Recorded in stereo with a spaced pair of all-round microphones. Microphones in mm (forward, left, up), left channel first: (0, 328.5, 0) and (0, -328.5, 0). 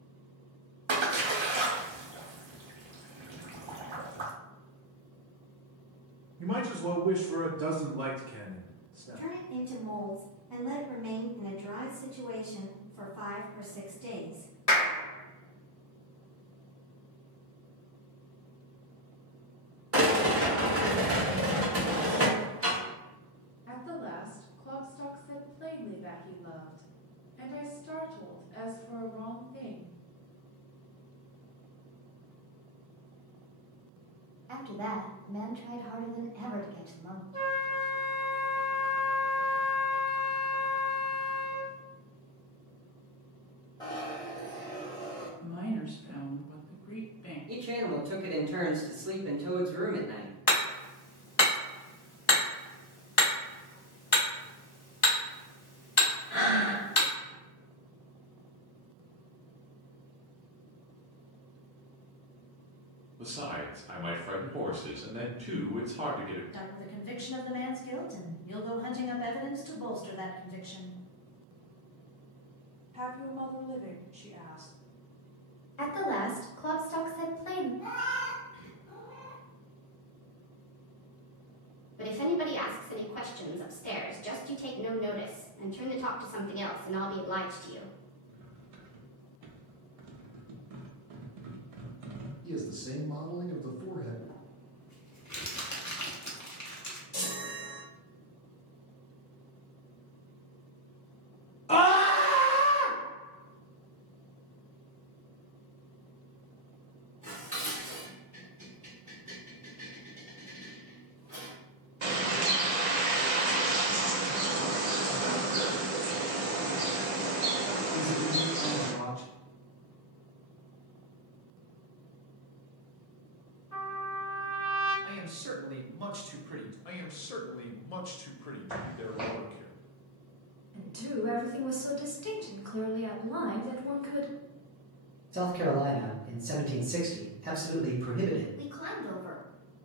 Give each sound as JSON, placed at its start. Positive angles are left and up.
{"t": 0.9, "sound": "a splash", "side_deg": -45, "distance_m": 0.6}
{"t": 6.4, "sound": "a man speaking", "side_deg": -45, "distance_m": 0.8}
{"t": 9.2, "sound": "a woman speaking", "side_deg": 10, "distance_m": 0.9}
{"t": 14.7, "sound": "a clap", "side_deg": 65, "distance_m": 0.9}
{"t": 19.9, "sound": "a rattle", "side_deg": -25, "distance_m": 0.6}
{"t": 23.7, "sound": "a woman speaking", "side_deg": 15, "distance_m": 0.5}
{"t": 34.5, "sound": "a woman speaking", "side_deg": -45, "distance_m": 0.8}
{"t": 37.3, "sound": "a flute", "side_deg": 50, "distance_m": 1.1}
{"t": 43.8, "sound": "a zipper", "side_deg": 5, "distance_m": 0.7}
{"t": 45.4, "sound": "a woman speaking", "side_deg": 25, "distance_m": 0.8}
{"t": 47.5, "sound": "a man speaking", "side_deg": -25, "distance_m": 0.6}
{"t": 50.5, "sound": "hammering", "side_deg": 60, "distance_m": 1.2}
{"t": 56.3, "sound": "breathing", "side_deg": 50, "distance_m": 1.4}
{"t": 63.2, "sound": "a man speaking", "side_deg": -10, "distance_m": 0.5}
{"t": 66.5, "sound": "a woman speaking", "side_deg": 30, "distance_m": 0.7}
{"t": 72.9, "sound": "a woman speaking", "side_deg": -10, "distance_m": 0.6}
{"t": 75.8, "sound": "a woman speaking", "side_deg": 50, "distance_m": 0.8}
{"t": 77.8, "sound": "a cat meowing", "side_deg": 40, "distance_m": 1.4}
{"t": 82.0, "sound": "a woman speaking", "side_deg": 10, "distance_m": 1.3}
{"t": 88.3, "sound": "cutlery clinking", "side_deg": -60, "distance_m": 0.5}
{"t": 92.4, "sound": "a man speaking", "side_deg": -5, "distance_m": 1.4}
{"t": 94.2, "sound": "crumpling", "side_deg": 30, "distance_m": 0.5}
{"t": 97.1, "sound": "a chime", "side_deg": 45, "distance_m": 1.1}
{"t": 101.7, "sound": "a scream", "side_deg": 10, "distance_m": 0.7}
{"t": 107.2, "sound": "dishes clattering", "side_deg": -10, "distance_m": 1.1}
{"t": 112.0, "sound": "a bird", "side_deg": -60, "distance_m": 0.6}
{"t": 117.9, "sound": "a man speaking", "side_deg": 80, "distance_m": 0.8}
{"t": 123.7, "sound": "a trumpet", "side_deg": 45, "distance_m": 1.3}
{"t": 125.0, "sound": "a man speaking", "side_deg": -40, "distance_m": 0.5}
{"t": 126.8, "sound": "a man speaking", "side_deg": 65, "distance_m": 0.6}
{"t": 128.7, "sound": "footsteps", "side_deg": 0, "distance_m": 1.5}
{"t": 130.7, "sound": "a woman speaking", "side_deg": -25, "distance_m": 0.6}
{"t": 135.3, "sound": "a man speaking", "side_deg": -15, "distance_m": 0.6}
{"t": 138.6, "sound": "a woman speaking", "side_deg": 50, "distance_m": 0.9}